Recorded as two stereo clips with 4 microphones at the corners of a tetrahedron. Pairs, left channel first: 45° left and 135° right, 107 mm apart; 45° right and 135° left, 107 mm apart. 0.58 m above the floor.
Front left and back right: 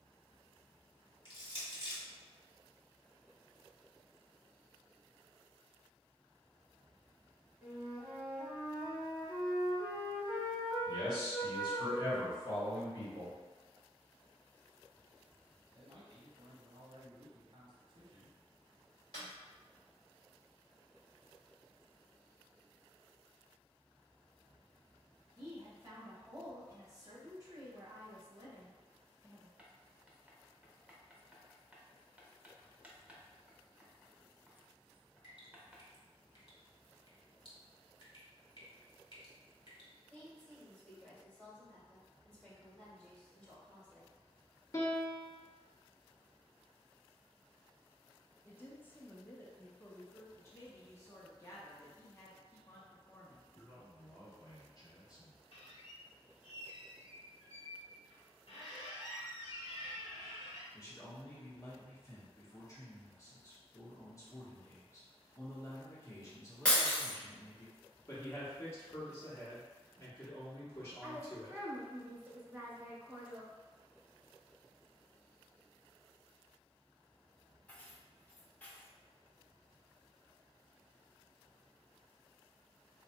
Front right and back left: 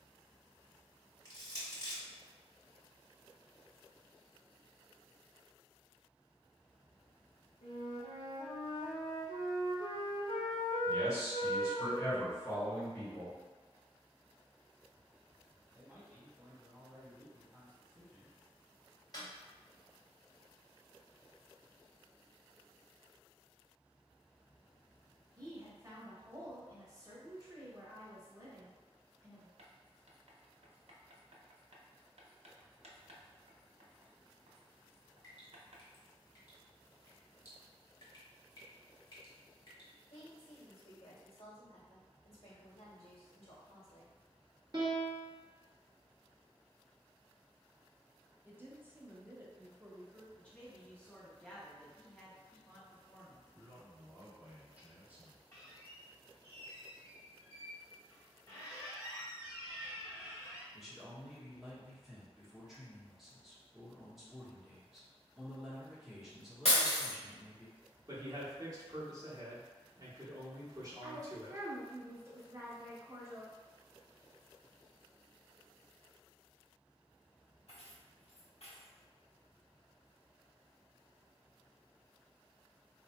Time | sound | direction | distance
1.2 | crushing | 10° left | 1.3 m
7.6 | a flute | 60° right | 1.2 m
10.9 | a man speaking | 5° left | 1.8 m
15.7 | a man speaking | 160° right | 1.4 m
19.1 | a snare drum | straight ahead | 1.5 m
25.4 | a woman speaking | straight behind | 1.2 m
29.6 | writing | 150° left | 0.6 m
35.2 | dripping | 5° left | 1.6 m
40.1 | a woman speaking | 40° right | 1.6 m
44.7 | a piano | 95° left | 0.6 m
48.5 | a woman speaking | 95° left | 0.6 m
50.4 | a man speaking | 20° left | 0.6 m
53.5 | a man speaking | 70° left | 1.4 m
55.5 | a squeak | 20° left | 1.2 m
60.7 | a man speaking | 45° left | 1.1 m
66.7 | breaking glass | 35° right | 1.1 m
68.1 | a man speaking | 100° left | 0.9 m
71.0 | a woman speaking | 170° left | 0.6 m
77.7 | keys jangling | 30° right | 0.9 m